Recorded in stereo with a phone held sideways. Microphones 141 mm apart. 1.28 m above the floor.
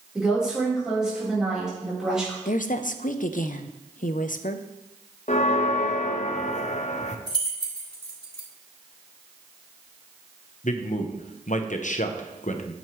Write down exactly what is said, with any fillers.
The goats were enclosed for the night in the brush. There's that squeak again, he whispered. Big Moon might get shot, Quentin.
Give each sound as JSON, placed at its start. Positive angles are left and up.
{"t": 0.1, "sound": "a woman speaking", "side_deg": -5, "distance_m": 3.5}
{"t": 2.5, "sound": "a woman speaking", "side_deg": 70, "distance_m": 0.5}
{"t": 5.3, "sound": "a bell", "side_deg": 55, "distance_m": 0.7}
{"t": 7.3, "sound": "keys jangling", "side_deg": -25, "distance_m": 3.0}
{"t": 10.6, "sound": "a man speaking", "side_deg": 65, "distance_m": 0.8}